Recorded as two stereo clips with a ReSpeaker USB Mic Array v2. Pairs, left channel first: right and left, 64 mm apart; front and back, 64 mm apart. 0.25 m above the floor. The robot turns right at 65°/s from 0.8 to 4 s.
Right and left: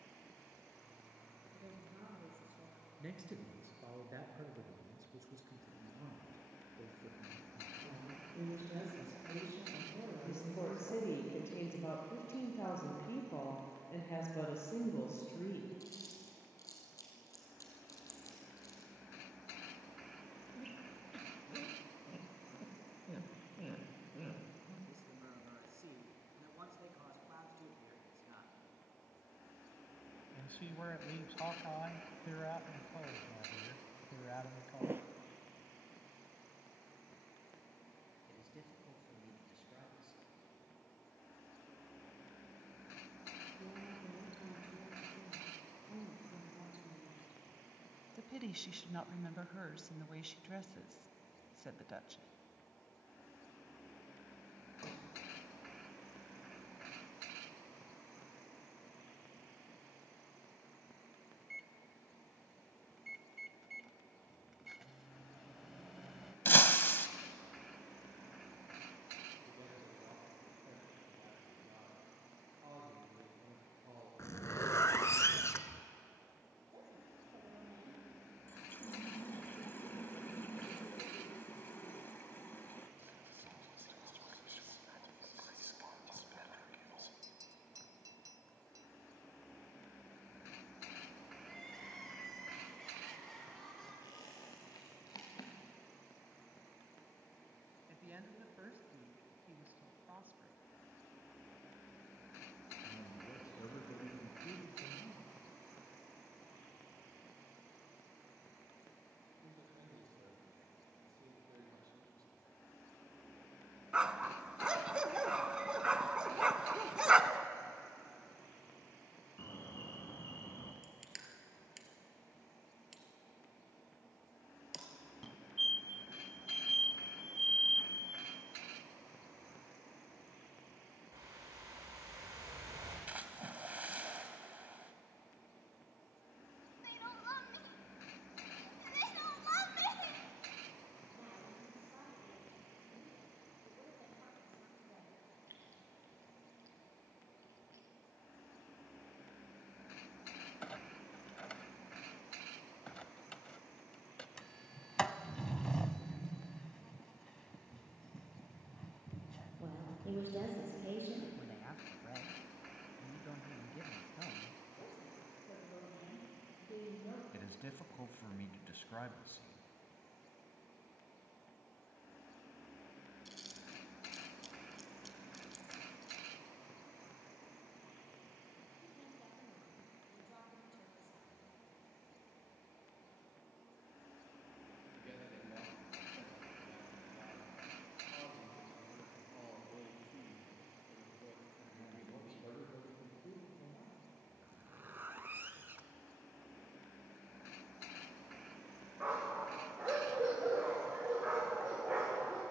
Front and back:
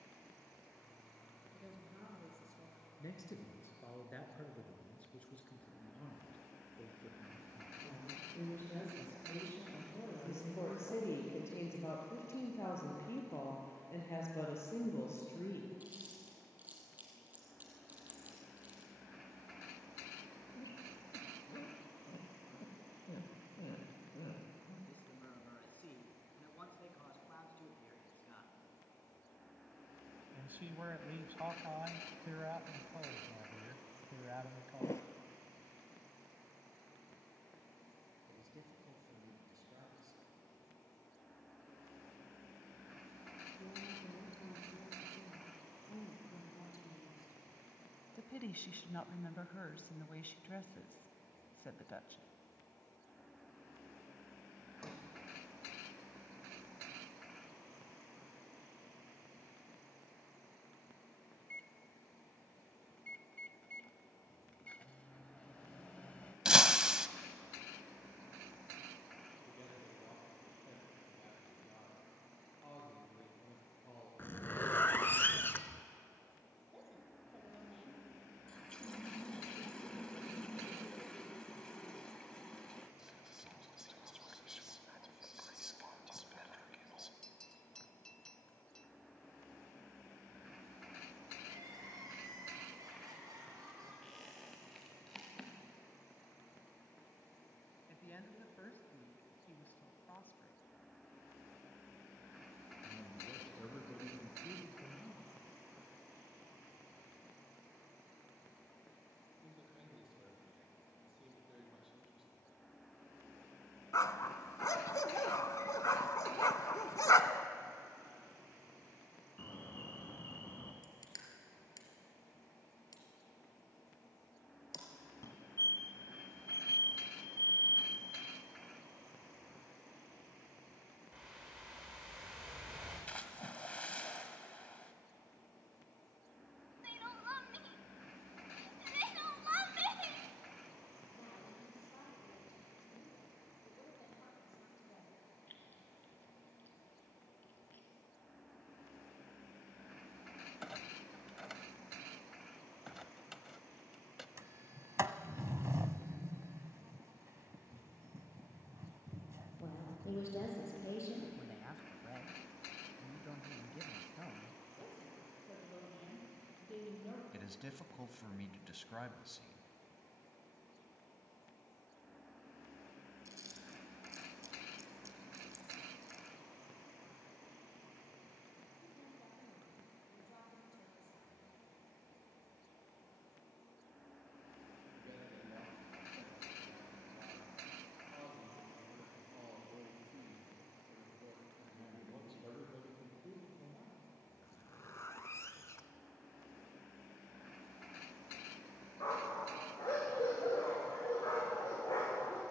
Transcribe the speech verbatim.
Next events followed that part of obedience which was completely honored, both within and without. foolishness is patient and The loyal in Sport real City life. contains about fifteen thousand people and has but a single street. This is the Miraura Sea, and at once they cause clouds to appear in the sky. And see where it leaves Hawkeye? Clear out in the cove, my dear. Clear out in the cove. It is difficult for me to describe the scene. Fiona and no time to explain, only point out to me. The pity she should not remember hers in the way she dresses, said the Duchy. The vessel rocked with the pressure of the captured yacht, causing the great length to fall over the side. Listen, said the old man. At the end of the first week, he was still prostrate. And what's everybody concluded for now? He was a kindly servant and seemed very much interested. They don't love me! They don't love me! Now, if he'd spotted the other twins moving, it would have been hard to snap together. Well, he was just as patient. When they ask for bread, and you don't even give them a stone. Listen, said the little man. Do you know? It is difficult for me to describe the scene. He handed out the movie and was offered to take us out. Together they walked with the pressure of the captured yacht, causing the great length to fall over the sea at the foot of the And Grand what's Canyon. everybody concluded for now?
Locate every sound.
1.5 s a woman speaking: 90° left, 5 m; by 2.9 s 175° left, 5 m
3.0 s a man speaking: straight ahead, 4 m; by 7.7 s 65° left, 4 m
7.8 s a woman speaking: 55° left, 10 m
10.3 s a woman speaking: 45° right, 6 m
15.8 s chewing: 115° right, 4 m
20.6 s a squeak: straight ahead, 5 m
24.9 s a man speaking: 60° left, 3 m
30.3 s a man speaking: 140° right, 1.3 m
34.8 s a thud: 40° left, 1.0 m
38.3 s a man speaking: 165° left, 5.5 m
43.6 s a woman speaking: 25° left, 5 m
48.1 s a woman speaking: 15° left, 1.0 m
54.8 s a sliding door: 80° right, 4.5 m
61.4 s a microwave: 10° left, 0.9 m
66.5 s breaking glass: 110° right, 0.9 m
69.5 s a man speaking: 65° left, 5.5 m
74.2 s a zipper: 55° right, 0.9 m
76.7 s a woman speaking: 95° left, 5.5 m
78.5 s a running tap: 65° right, 0.9 m
83.0 s whispering: 105° left, 1.4 m
87.2 s a bell: 80° left, 1.2 m
91.4 s crying: 170° right, 6 m
94.0 s a squeak: 85° right, 4.5 m
97.9 s a woman speaking: 45° left, 1.9 m
102.8 s a man speaking: 75° right, 4 m
109.4 s a man speaking: 100° left, 7 m
113.9 s a dog barking: 15° left, 1.0 m
119.4 s an alarm: 50° right, 3 m
120.8 s crushing: 5° left, 3.5 m
125.2 s a fire alarm: 5° right, 3 m
131.1 s a whoosh: 110° left, 8.5 m
133.1 s a splash: 50° left, 1.8 m
136.8 s crying: 120° right, 0.8 m
141.1 s a woman speaking: 35° left, 10 m
145.5 s keys jangling: 55° left, 2.5 m
150.6 s a clunk: 110° right, 0.9 m
154.4 s a sliding door: 165° right, 0.9 m
159.6 s a woman speaking: 35° left, 7.5 m
161.4 s a man speaking: 105° right, 1.1 m
164.8 s a woman speaking: 75° right, 7 m
167.3 s a man speaking: 90° right, 1.3 m
173.2 s chewing: straight behind, 2.5 m
178.8 s a woman speaking: 5° right, 9 m
184.9 s a man speaking: 175° left, 6 m
191.7 s a man speaking: 85° right, 6.5 m
194.4 s a zipper: 35° left, 1.1 m
199.0 s a dog barking: 20° left, 9.5 m